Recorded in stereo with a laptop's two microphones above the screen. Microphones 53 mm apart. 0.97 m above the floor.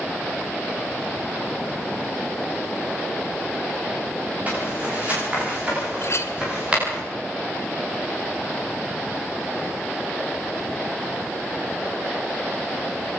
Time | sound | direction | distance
4.5 | footsteps | 30° right (ahead or behind) | 10 m
6.0 | a clink | 55° left (ahead or behind) | 2 m